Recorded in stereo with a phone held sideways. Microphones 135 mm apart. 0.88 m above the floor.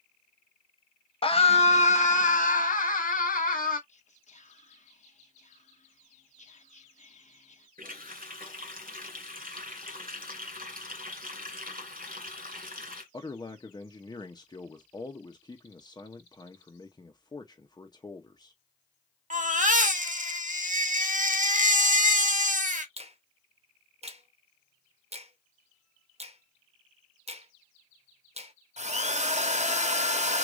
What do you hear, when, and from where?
1.2 s a scream: 40° left (ahead or behind), 1.1 m; by 3.8 s 70° left (ahead or behind), 2 m
3.9 s whispering: 55° left (ahead or behind), 1.2 m
7.8 s a running tap: 85° right, 1.9 m
13.1 s a man speaking: 30° left (ahead or behind), 0.6 m
19.3 s a baby crying: 65° right (ahead or behind), 1.2 m
23.0 s a finger snap: 50° right (ahead or behind), 0.9 m
28.8 s a drill: 55° right (ahead or behind), 0.8 m